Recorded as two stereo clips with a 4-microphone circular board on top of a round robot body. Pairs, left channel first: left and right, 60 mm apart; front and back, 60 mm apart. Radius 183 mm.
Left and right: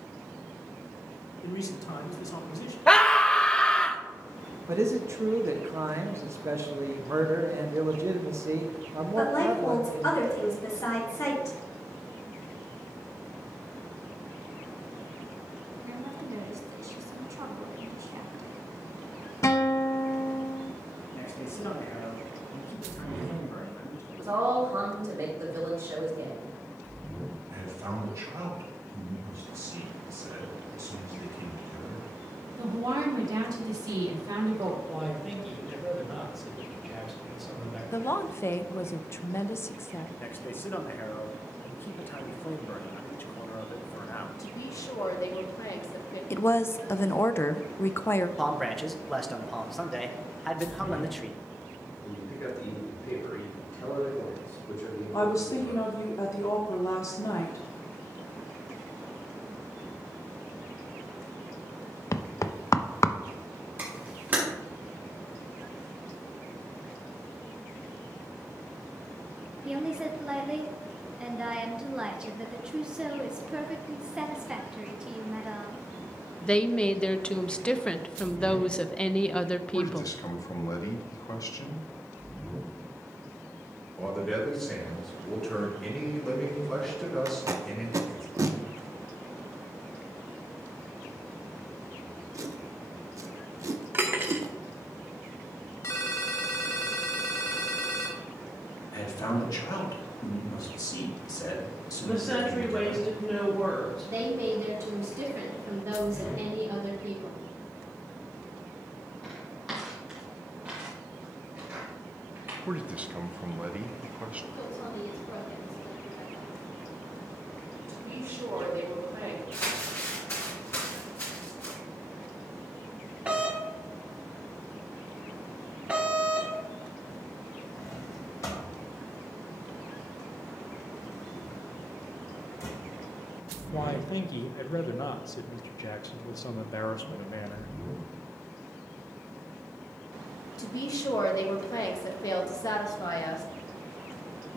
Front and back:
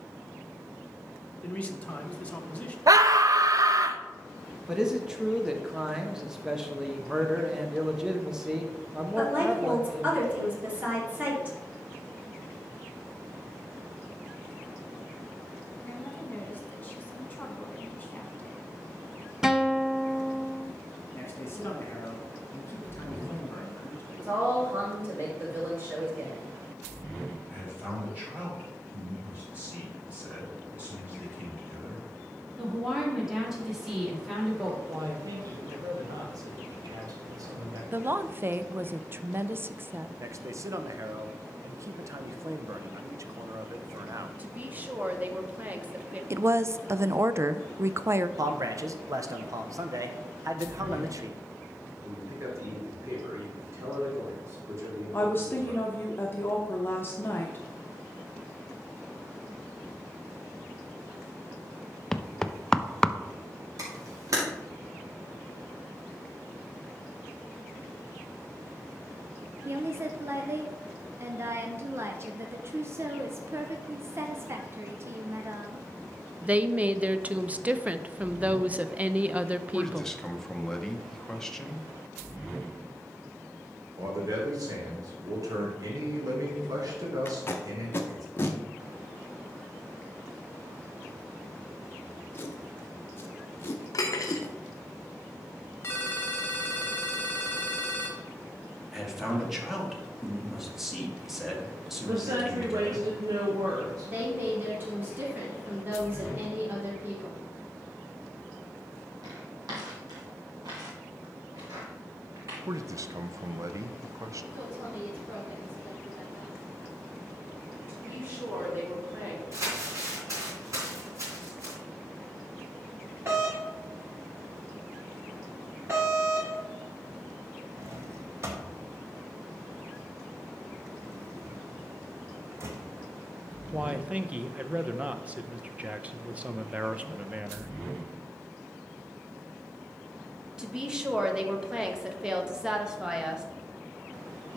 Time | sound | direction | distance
1.4 | a man speaking | 65° left | 1.0 m
2.9 | a scream | 165° left | 0.5 m
4.7 | a man speaking | 105° right | 1.0 m
9.2 | a woman speaking | 115° left | 3 m
15.8 | a woman speaking | 65° right | 1.9 m
19.4 | a guitar | 100° left | 0.9 m
21.1 | a man speaking | 55° left | 1.8 m
24.1 | a woman speaking | 125° right | 4 m
27.5 | a man speaking | 115° right | 4 m
32.6 | a woman speaking | 100° right | 2 m
34.9 | a man speaking | straight behind | 2.5 m
37.9 | a woman speaking | 130° left | 0.6 m
40.2 | a man speaking | 145° left | 0.8 m
44.4 | a woman speaking | 115° left | 1.2 m
46.3 | a woman speaking | 135° left | 0.5 m
48.4 | a man speaking | 175° left | 1.1 m
52.0 | a man speaking | 135° left | 3 m
55.1 | a woman speaking | 55° left | 0.9 m
62.1 | knocking | 80° left | 0.6 m
63.8 | a camera shutter | 150° right | 2 m
69.7 | a woman speaking | 160° right | 0.9 m
76.4 | a woman speaking | 145° left | 0.7 m
79.7 | a man speaking | 80° left | 1.1 m
84.0 | a man speaking | 170° left | 2 m
87.2 | tape being pulled | 55° right | 0.7 m
93.9 | cutlery clinking | 30° right | 0.6 m
95.8 | a ringtone | 50° left | 1.0 m
98.9 | a man speaking | 95° left | 2.0 m
102.1 | a woman speaking | 170° left | 1.3 m
104.0 | a woman speaking | 130° right | 2 m
109.2 | footsteps | 170° left | 1.8 m
112.7 | a man speaking | 155° right | 0.7 m
114.5 | a woman speaking | 125° left | 3 m
117.9 | a woman speaking | 125° right | 4 m
119.5 | crumpling | 140° left | 3.5 m
123.2 | a doorbell | 155° right | 1.9 m
127.8 | a drawer | 130° left | 0.8 m
133.7 | a man speaking | 110° left | 0.6 m
140.6 | a woman speaking | 100° left | 1.3 m